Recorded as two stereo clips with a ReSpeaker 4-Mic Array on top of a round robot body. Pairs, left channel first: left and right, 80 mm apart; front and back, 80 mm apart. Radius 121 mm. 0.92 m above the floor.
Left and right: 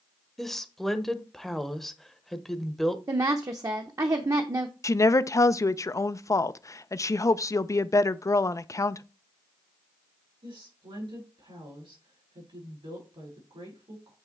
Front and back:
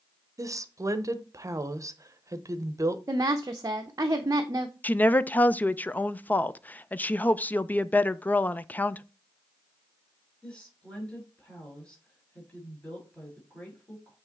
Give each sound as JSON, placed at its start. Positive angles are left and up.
{"t": 0.4, "sound": "a woman speaking", "azimuth_deg": 175, "distance_m": 0.9}
{"t": 3.1, "sound": "a woman speaking", "azimuth_deg": -135, "distance_m": 0.8}
{"t": 4.8, "sound": "a woman speaking", "azimuth_deg": 60, "distance_m": 0.5}
{"t": 10.4, "sound": "a woman speaking", "azimuth_deg": -80, "distance_m": 5.5}